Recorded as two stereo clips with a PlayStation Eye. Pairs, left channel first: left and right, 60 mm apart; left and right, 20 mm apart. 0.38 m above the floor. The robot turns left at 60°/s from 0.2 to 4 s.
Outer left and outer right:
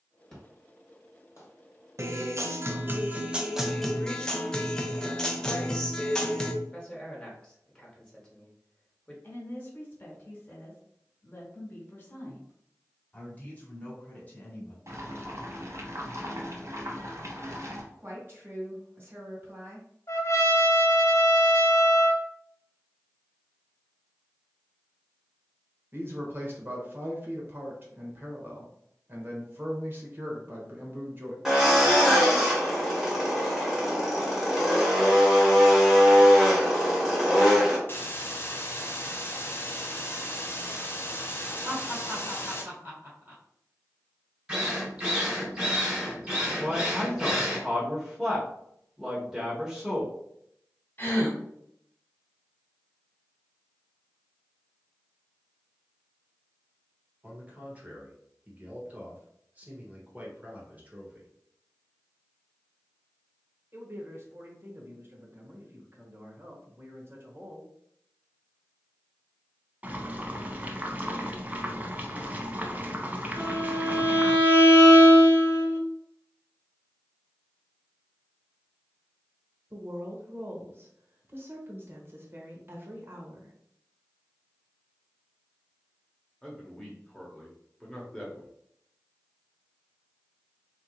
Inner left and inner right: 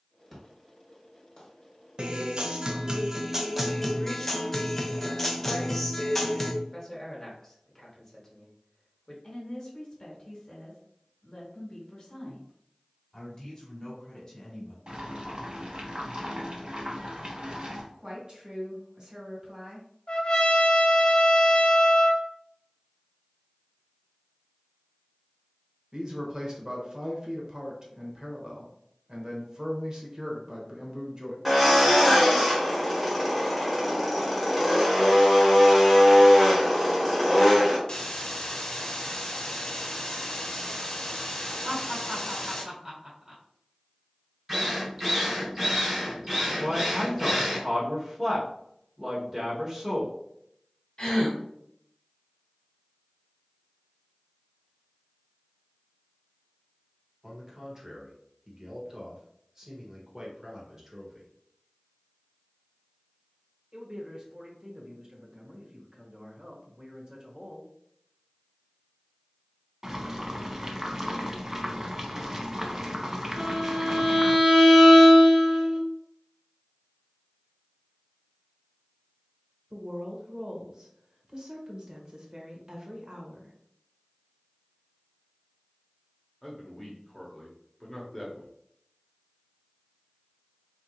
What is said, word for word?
Professor Aronnax, the captain said to me, would And in this respect, he says, let them be for signs. Our deeds were no credit to anyone. Quite true, was her reply. These were placed about five feet apart and parallel, and then firmly secured by bamboo joists. Why, I thought cod were flat, like dab or soap. On the contrary, he galloped off, seemingly quite proud of his trophy. It would be a very sporting thing of you, Mister Montgomery, if you would come to our help. We are in such a hole. The world rolls, the circumstances vary every hour. I've been weak partly, but not that way.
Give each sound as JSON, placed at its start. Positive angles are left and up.
{"t": 0.3, "sound": "an explosion", "side_deg": 15, "distance_m": 1.4}
{"t": 2.0, "sound": "a guitar", "azimuth_deg": -75, "distance_m": 0.6}
{"t": 6.6, "sound": "a man speaking", "side_deg": 15, "distance_m": 1.0}
{"t": 9.2, "sound": "a woman speaking", "side_deg": 35, "distance_m": 1.6}
{"t": 13.1, "sound": "a man speaking", "side_deg": 25, "distance_m": 1.6}
{"t": 14.9, "sound": "boiling", "side_deg": -50, "distance_m": 0.8}
{"t": 17.9, "sound": "a woman speaking", "side_deg": -40, "distance_m": 1.7}
{"t": 20.1, "sound": "a trumpet", "side_deg": 50, "distance_m": 0.6}
{"t": 25.9, "sound": "a man speaking", "side_deg": -35, "distance_m": 1.1}
{"t": 31.4, "sound": "a drill", "side_deg": -5, "distance_m": 1.3}
{"t": 37.9, "sound": "a hiss", "side_deg": 35, "distance_m": 0.8}
{"t": 41.6, "sound": "laughter", "side_deg": -30, "distance_m": 1.7}
{"t": 44.5, "sound": "a drill", "side_deg": -15, "distance_m": 2.0}
{"t": 46.6, "sound": "a man speaking", "side_deg": -5, "distance_m": 1.2}
{"t": 51.0, "sound": "a gasp", "side_deg": 35, "distance_m": 1.3}
{"t": 57.2, "sound": "a man speaking", "side_deg": -25, "distance_m": 1.2}
{"t": 63.7, "sound": "a man speaking", "side_deg": -40, "distance_m": 1.0}
{"t": 69.8, "sound": "boiling", "side_deg": -25, "distance_m": 0.6}
{"t": 73.4, "sound": "a violin", "side_deg": -25, "distance_m": 1.3}
{"t": 79.7, "sound": "a woman speaking", "side_deg": -40, "distance_m": 1.0}
{"t": 86.4, "sound": "a man speaking", "side_deg": 10, "distance_m": 0.9}